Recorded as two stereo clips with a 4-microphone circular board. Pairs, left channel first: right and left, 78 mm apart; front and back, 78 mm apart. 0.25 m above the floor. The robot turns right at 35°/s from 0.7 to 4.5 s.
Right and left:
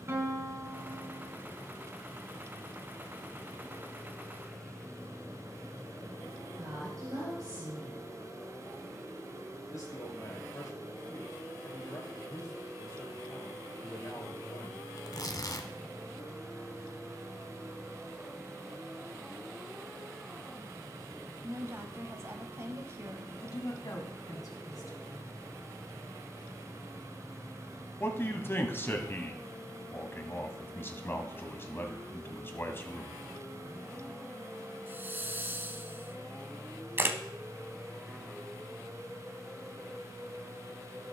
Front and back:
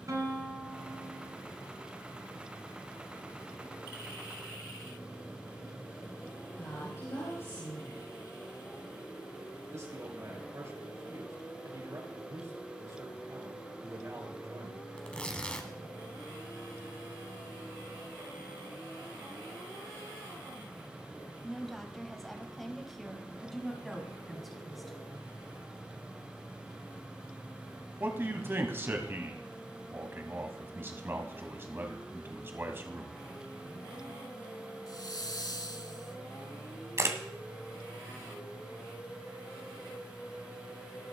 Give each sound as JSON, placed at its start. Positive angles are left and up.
{"t": 0.1, "sound": "a guitar", "azimuth_deg": 140, "distance_m": 2.5}
{"t": 6.6, "sound": "a woman speaking", "azimuth_deg": 50, "distance_m": 5.0}
{"t": 9.7, "sound": "a man speaking", "azimuth_deg": -130, "distance_m": 4.5}
{"t": 15.0, "sound": "tearing paper", "azimuth_deg": -70, "distance_m": 1.1}
{"t": 21.4, "sound": "a woman speaking", "azimuth_deg": 90, "distance_m": 1.4}
{"t": 23.4, "sound": "a woman speaking", "azimuth_deg": -90, "distance_m": 2.0}
{"t": 28.0, "sound": "a man speaking", "azimuth_deg": -135, "distance_m": 1.6}
{"t": 34.9, "sound": "a hiss", "azimuth_deg": 30, "distance_m": 0.9}
{"t": 37.0, "sound": "a camera shutter", "azimuth_deg": 140, "distance_m": 1.0}